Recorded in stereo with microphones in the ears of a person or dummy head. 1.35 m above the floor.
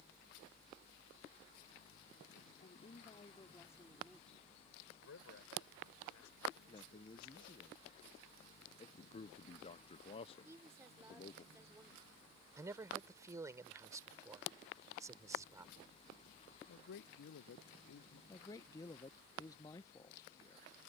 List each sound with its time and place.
2.6 s a woman speaking: 35° left (ahead or behind); by 4.6 s centre (ahead or behind)
5.0 s a man speaking: 70° left (ahead or behind)
6.7 s a man speaking: 25° left (ahead or behind)
9.0 s a man speaking: 35° left (ahead or behind)
10.4 s a woman speaking: 15° right (ahead or behind)
12.6 s a man speaking: 15° right (ahead or behind)
16.7 s a man speaking: 60° left (ahead or behind)
18.3 s a man speaking: 20° left (ahead or behind)